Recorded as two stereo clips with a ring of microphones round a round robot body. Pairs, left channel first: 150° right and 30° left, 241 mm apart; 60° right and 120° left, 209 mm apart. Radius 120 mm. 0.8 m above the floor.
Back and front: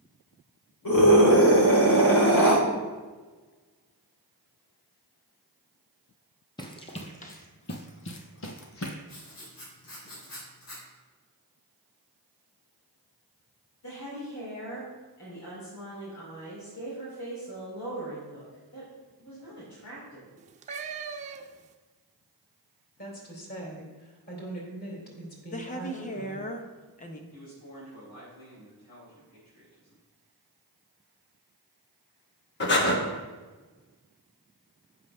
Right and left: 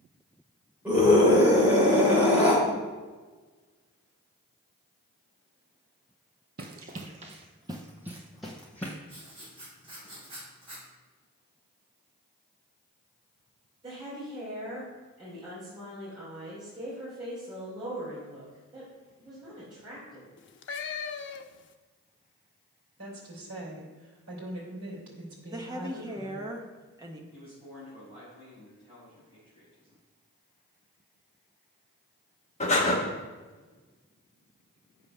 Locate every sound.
0.8 s a scream: 155° right, 3.5 m
6.6 s running footsteps: 140° left, 1.1 m; by 9.0 s 140° right, 1.3 m
9.1 s writing: 170° right, 3.5 m
13.8 s a woman speaking: 170° right, 3 m
20.4 s a cat meowing: 30° right, 0.6 m
23.0 s a woman speaking: 160° left, 3 m
25.5 s a woman speaking: straight behind, 0.8 m
27.3 s a man speaking: 170° right, 4.5 m
32.6 s breathing: 115° right, 1.2 m